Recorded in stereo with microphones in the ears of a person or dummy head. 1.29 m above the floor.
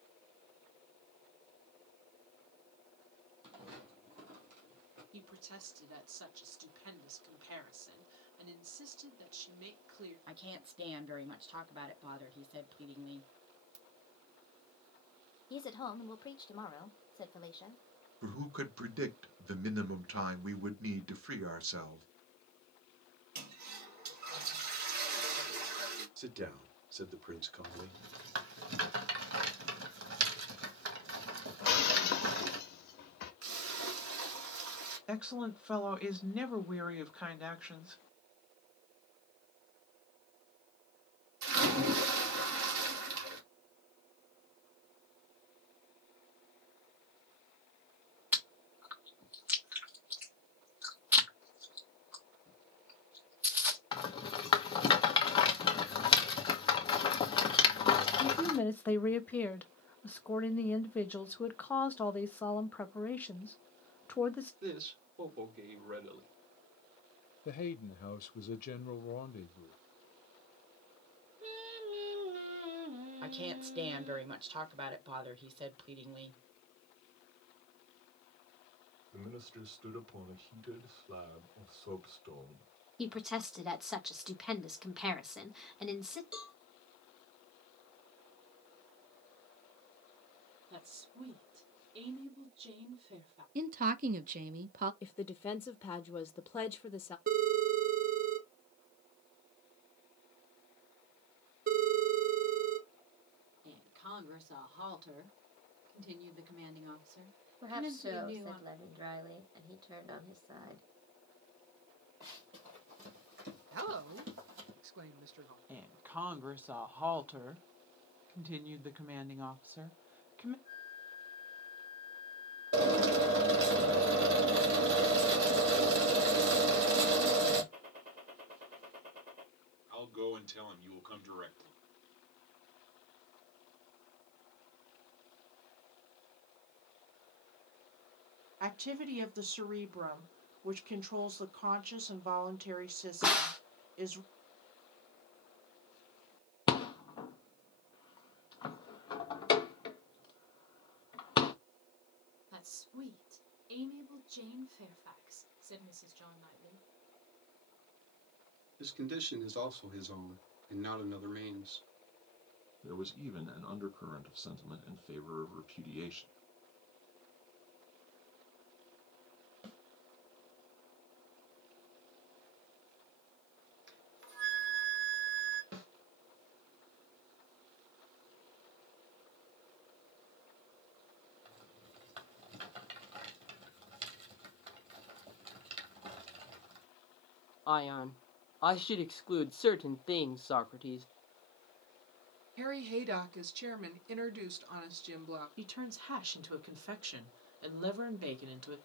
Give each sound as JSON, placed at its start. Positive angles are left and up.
{"t": 3.4, "sound": "footsteps", "side_deg": -20, "distance_m": 2.5}
{"t": 5.1, "sound": "a woman speaking", "side_deg": -70, "distance_m": 1.8}
{"t": 10.3, "sound": "a woman speaking", "side_deg": -20, "distance_m": 2.0}
{"t": 13.7, "sound": "a ringtone", "side_deg": -65, "distance_m": 1.9}
{"t": 15.5, "sound": "a woman speaking", "side_deg": 15, "distance_m": 1.0}
{"t": 18.2, "sound": "a man speaking", "side_deg": -65, "distance_m": 1.1}
{"t": 23.4, "sound": "a toilet flushing", "side_deg": -45, "distance_m": 3.0}
{"t": 26.2, "sound": "a man speaking", "side_deg": -40, "distance_m": 1.9}
{"t": 27.6, "sound": "a rattle", "side_deg": -80, "distance_m": 1.8}
{"t": 31.6, "sound": "breaking glass", "side_deg": 45, "distance_m": 1.2}
{"t": 33.4, "sound": "a splash", "side_deg": -65, "distance_m": 2.0}
{"t": 35.1, "sound": "a woman speaking", "side_deg": -15, "distance_m": 1.4}
{"t": 41.4, "sound": "a splash", "side_deg": -60, "distance_m": 2.5}
{"t": 48.3, "sound": "chewing", "side_deg": -15, "distance_m": 1.4}
{"t": 53.9, "sound": "a rattle", "side_deg": 20, "distance_m": 1.0}
{"t": 58.2, "sound": "a woman speaking", "side_deg": 0, "distance_m": 0.8}
{"t": 64.6, "sound": "a man speaking", "side_deg": -45, "distance_m": 2.5}
{"t": 67.5, "sound": "a man speaking", "side_deg": 60, "distance_m": 0.6}
{"t": 71.4, "sound": "singing", "side_deg": -30, "distance_m": 3.0}
{"t": 73.2, "sound": "a woman speaking", "side_deg": -20, "distance_m": 1.4}
{"t": 79.1, "sound": "a man speaking", "side_deg": -55, "distance_m": 3.5}
{"t": 83.0, "sound": "a woman speaking", "side_deg": -10, "distance_m": 1.3}
{"t": 86.3, "sound": "a cowbell", "side_deg": -15, "distance_m": 1.2}
{"t": 90.7, "sound": "a woman speaking", "side_deg": -20, "distance_m": 3.0}
{"t": 93.5, "sound": "a woman speaking", "side_deg": -40, "distance_m": 0.7}
{"t": 95.0, "sound": "a woman speaking", "side_deg": 25, "distance_m": 0.6}
{"t": 97.3, "sound": "a phone ringing", "side_deg": -40, "distance_m": 0.8}
{"t": 103.6, "sound": "a woman speaking", "side_deg": -50, "distance_m": 3.0}
{"t": 107.6, "sound": "a woman speaking", "side_deg": -30, "distance_m": 1.3}
{"t": 112.2, "sound": "running footsteps", "side_deg": -25, "distance_m": 2.0}
{"t": 113.7, "sound": "a woman speaking", "side_deg": -60, "distance_m": 0.7}
{"t": 115.7, "sound": "a woman speaking", "side_deg": -20, "distance_m": 0.7}
{"t": 120.7, "sound": "a flute", "side_deg": -15, "distance_m": 2.0}
{"t": 122.7, "sound": "a drill", "side_deg": -60, "distance_m": 2.0}
{"t": 127.7, "sound": "a gunshot", "side_deg": -35, "distance_m": 3.0}
{"t": 129.9, "sound": "a man speaking", "side_deg": -55, "distance_m": 2.5}
{"t": 138.6, "sound": "a woman speaking", "side_deg": -55, "distance_m": 1.2}
{"t": 143.2, "sound": "a crack", "side_deg": -15, "distance_m": 1.2}
{"t": 146.7, "sound": "a rattle", "side_deg": 20, "distance_m": 0.6}
{"t": 152.5, "sound": "a woman speaking", "side_deg": -85, "distance_m": 1.6}
{"t": 158.8, "sound": "a man speaking", "side_deg": -45, "distance_m": 3.0}
{"t": 162.8, "sound": "a man speaking", "side_deg": -5, "distance_m": 1.5}
{"t": 169.6, "sound": "a snare drum", "side_deg": -25, "distance_m": 2.0}
{"t": 173.9, "sound": "a flute", "side_deg": -60, "distance_m": 0.9}
{"t": 175.7, "sound": "a snare drum", "side_deg": -70, "distance_m": 1.3}
{"t": 181.4, "sound": "a rattle", "side_deg": -25, "distance_m": 2.0}
{"t": 187.7, "sound": "a man speaking", "side_deg": 20, "distance_m": 0.7}
{"t": 192.6, "sound": "a woman speaking", "side_deg": -50, "distance_m": 1.5}
{"t": 195.6, "sound": "a woman speaking", "side_deg": -80, "distance_m": 1.6}